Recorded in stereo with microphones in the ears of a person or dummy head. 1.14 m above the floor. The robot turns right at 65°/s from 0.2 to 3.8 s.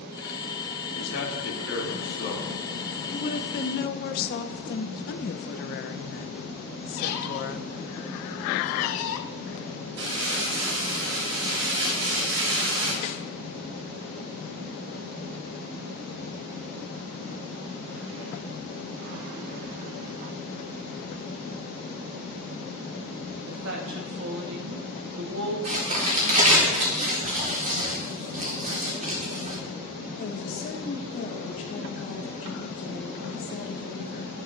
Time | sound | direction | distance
1.0 | a man speaking | 55° left | 2.5 m
3.1 | a woman speaking | 40° left | 0.6 m
7.0 | a squeak | 70° left (ahead or behind) | 0.7 m
10.0 | crumpling | 90° right | 5 m
13.0 | a snare drum | 35° left (ahead or behind) | 0.7 m
23.5 | a woman speaking | 80° right | 1.2 m
25.6 | a crack | 50° right (ahead or behind) | 1.7 m
30.2 | a woman speaking | 40° left (ahead or behind) | 3 m